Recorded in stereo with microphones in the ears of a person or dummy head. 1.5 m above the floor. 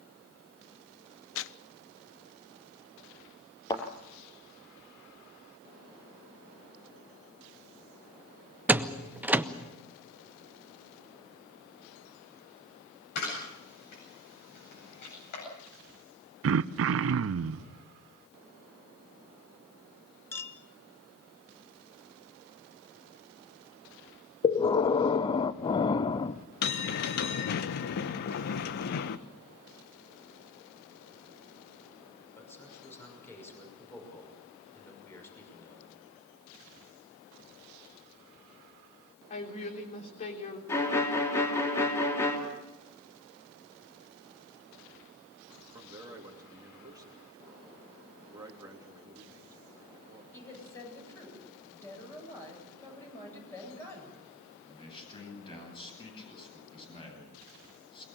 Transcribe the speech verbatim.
I really must beg your... From there I went to the university, where I graduated. He had said the truth. Dead or alive, nobody minded Ben Gunn. And they streamed down speechless with dismay.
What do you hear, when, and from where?
1.4 s tearing paper: 60° left (ahead or behind), 0.5 m
3.7 s a thud: 20° left (ahead or behind), 3 m
8.7 s a door slam: 10° right (ahead or behind), 0.6 m
13.2 s a camera shutter: 55° left (ahead or behind), 8.5 m
16.4 s throat clearing: 70° right (ahead or behind), 0.6 m
20.3 s a clink: 15° left (ahead or behind), 1.1 m
24.4 s breathing: 20° left (ahead or behind), 0.5 m
26.6 s a bell: 55° left (ahead or behind), 0.9 m
32.4 s a man speaking: 15° left (ahead or behind), 5.5 m
39.3 s a woman speaking: 35° left (ahead or behind), 3.5 m
40.7 s a violin: 15° left (ahead or behind), 3 m
45.7 s a man speaking: 20° right (ahead or behind), 3 m
50.3 s a woman speaking: 15° left (ahead or behind), 8.5 m
54.6 s a man speaking: 30° left (ahead or behind), 9.5 m